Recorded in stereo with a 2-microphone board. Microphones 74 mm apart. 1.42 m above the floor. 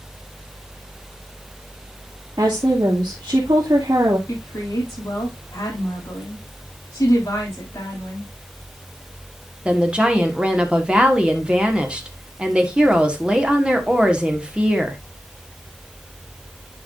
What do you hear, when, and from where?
2.4 s a woman speaking: 80° right, 2.5 m
4.3 s a woman speaking: 45° left (ahead or behind), 7 m
9.7 s a woman speaking: 15° right (ahead or behind), 1.5 m